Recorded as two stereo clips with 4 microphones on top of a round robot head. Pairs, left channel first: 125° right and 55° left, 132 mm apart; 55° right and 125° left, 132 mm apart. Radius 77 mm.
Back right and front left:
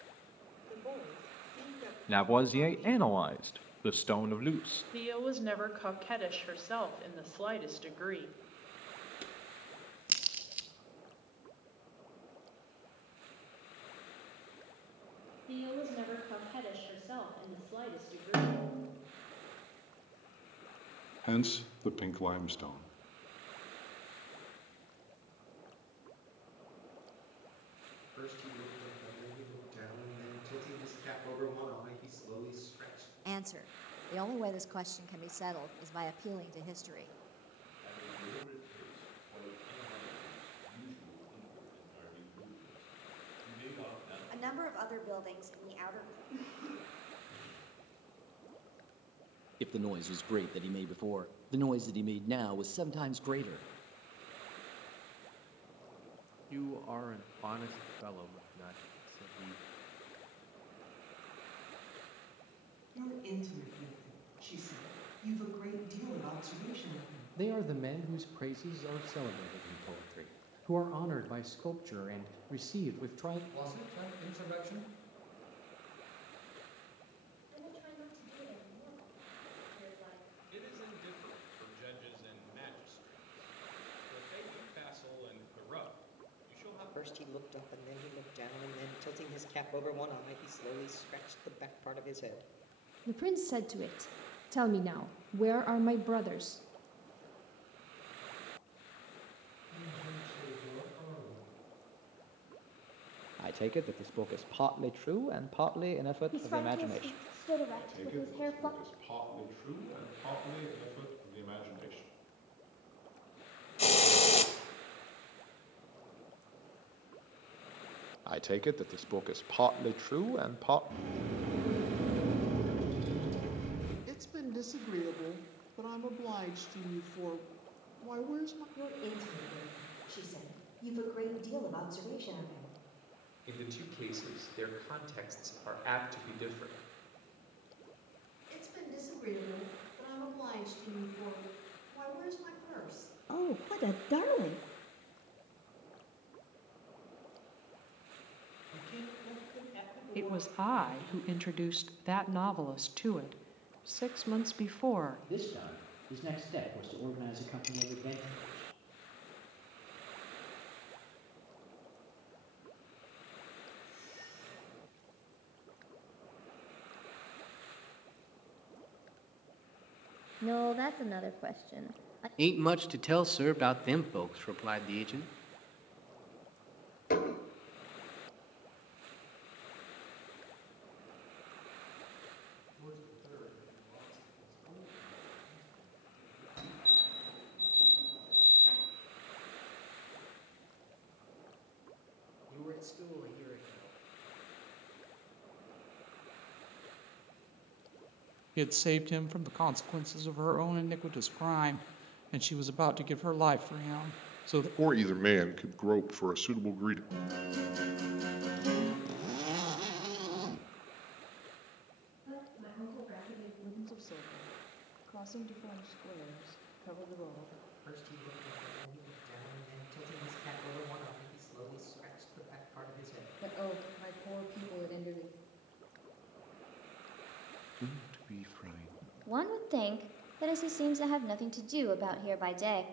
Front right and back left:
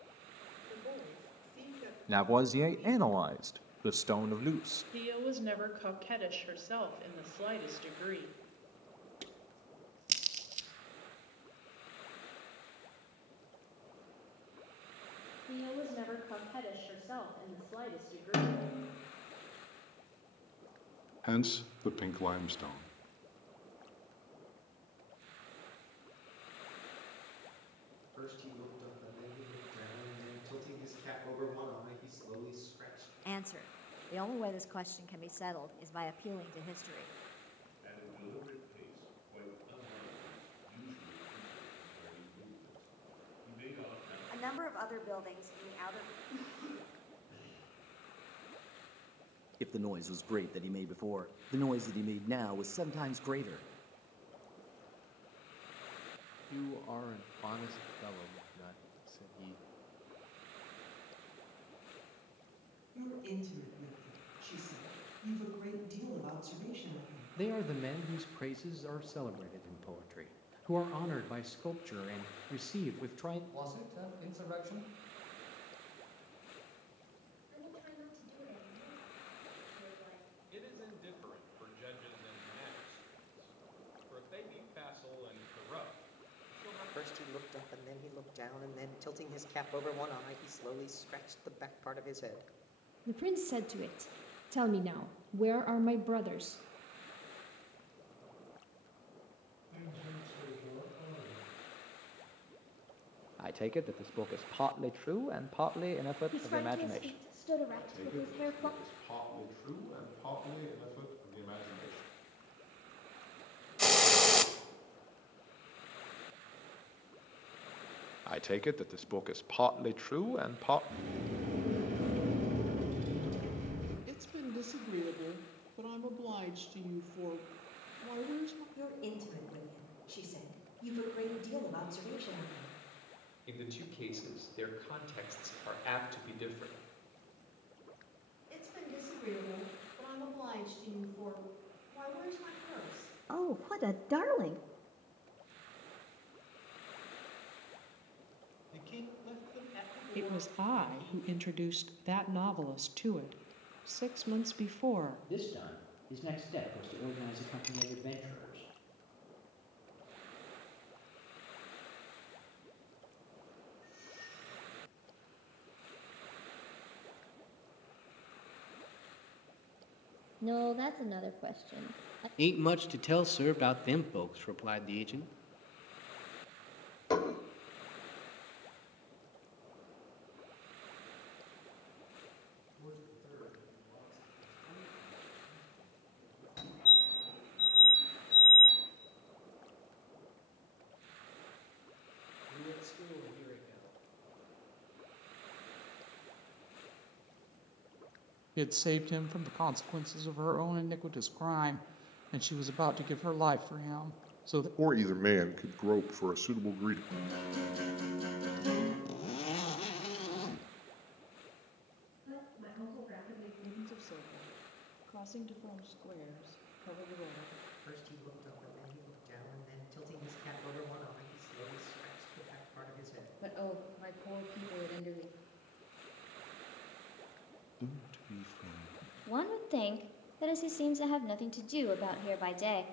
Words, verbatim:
Lavoisier analyzed the stone of Luce. Theo was never coquettish herself in the slightest degree. Theo was never coquettish herself in the slightest degree. Hence the pink limestone. First he looked up and then he looked down, and then tilting his cap over one eye, he slowly stretched. Answer. The only way this question can be settled is by appealing to history. At a deliberate pace, quite unlike his usual interdiscarding movements, he made off down. A number of other buildings in the outer... If the noise was great that he made before, the noise that he made now was seven times greater. You are an honest fellow, McNutt, said he. You're intimate with him, she said. You've a great deal of observation of him. They are the men whose praises are celebrated in poetry, who are honored by sculpture and received with triumph. Was it an insurrection? Then we try not to do it anymore, he replied. It is indifferent for judges and magistrates. For if they be facile and corrupt, First he looked up and then he looked down, and then tilting his cap over one eye, he slowly scratched the back part of his head. The prince said to it, "Tell me now, where are my brothers?" I take it that this book is partly true and partly an effort of the imagination. He sprang to his feet, stood erect, with his hair plucked. Is partly true and partly an effort of the imagination. I take it that this book is partly true and part... It's been disagreeable, but I'm obliged to you for... Why, where's my... You're intimate with him, she said. You've a great deal of observation of him. In the two cases, their contexts are apt to be different. It's been disagreeable, but I'm obliged to you for... Why, where's my purse? Oh, what a darling! The king left them at the door. It was I who introduced that novelist to it, six months before. This done, his next step was to organize a company of adventurers. No, that's another question. I Ain't much to tell, sir, about them folks, replied the agent. George the Third had lots of his old age intimately with this. We were at school a year ago. He had saved him from the consequences of her own iniquitous crime, and she was about to give her life for him, so that... Or either man could grope for a suitable greeting. Ribbons of silver, crossing to form squares, cover the road. First he looked up and then he looked down, and then tilting his cap over one eye, he slowly scratched the back part of his head. But oh, my poor people at Enderley. Soon to be free. One would think that as he seems to have nothing to do about here by day,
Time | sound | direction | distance
0.7 | a woman speaking | 110° left | 2.5 m
2.1 | a man speaking | 165° left | 0.5 m
4.9 | a woman speaking | 135° left | 1.4 m
9.2 | a crack | 130° left | 1.1 m
15.5 | a woman speaking | 20° left | 2.5 m
18.3 | a snare drum | 25° right | 2.5 m
21.2 | a man speaking | 95° right | 0.8 m
28.2 | a man speaking | 65° left | 8.5 m
33.2 | a woman speaking | 10° left | 0.7 m
37.8 | a man speaking | 105° left | 6 m
44.3 | a woman speaking | 20° left | 2 m
46.3 | a cough | 15° left | 5.5 m
49.6 | a man speaking | 70° left | 0.6 m
56.5 | a man speaking | 15° right | 0.8 m
63.0 | a woman speaking | 85° left | 7.5 m
67.4 | a man speaking | 30° left | 1.1 m
73.5 | a man speaking | 65° left | 4 m
77.5 | a woman speaking | 100° left | 6 m
80.5 | a man speaking | 50° left | 3 m
87.0 | a man speaking | 115° right | 1.2 m
93.1 | a woman speaking | 105° left | 0.7 m
99.7 | a man speaking | 95° left | 8.5 m
103.4 | a man speaking | 50° left | 0.5 m
106.3 | a woman speaking | 60° right | 1.2 m
107.7 | a man speaking | 5° left | 5.5 m
113.8 | a hiss | 140° right | 1.2 m
118.3 | a man speaking | 25° left | 0.6 m
120.9 | a sliding door | 90° left | 3 m
124.1 | a woman speaking | 110° left | 1.6 m
128.8 | a woman speaking | 60° right | 3.5 m
133.5 | a man speaking | 10° right | 3.5 m
138.5 | a woman speaking | 50° left | 6 m
143.3 | a woman speaking | 155° right | 0.6 m
148.7 | a man speaking | 85° right | 3.5 m
150.2 | a woman speaking | 135° left | 0.9 m
155.3 | a man speaking | straight ahead | 2 m
157.6 | a clink | 130° right | 0.6 m
163.8 | a squeak | 55° right | 4.5 m
170.4 | a woman speaking | 120° left | 0.7 m
172.4 | a man speaking | 30° right | 0.8 m
177.1 | dishes clattering | 115° right | 1.2 m
182.8 | a man speaking | 10° right | 7.5 m
186.6 | a fire alarm | 20° right | 7 m
192.5 | a man speaking | 15° right | 3 m
198.6 | a woman speaking | 80° left | 0.6 m
204.8 | a man speaking | 130° left | 0.6 m
207.1 | a guitar | 75° left | 7 m
209.1 | a zipper | 5° right | 0.6 m
212.2 | a woman speaking | 100° left | 8.5 m
213.6 | a woman speaking | 70° right | 1.7 m
217.8 | a man speaking | 20° right | 6 m
223.4 | a woman speaking | 65° right | 1.9 m
227.8 | a man speaking | 25° right | 0.7 m
229.3 | a woman speaking | 5° right | 1.2 m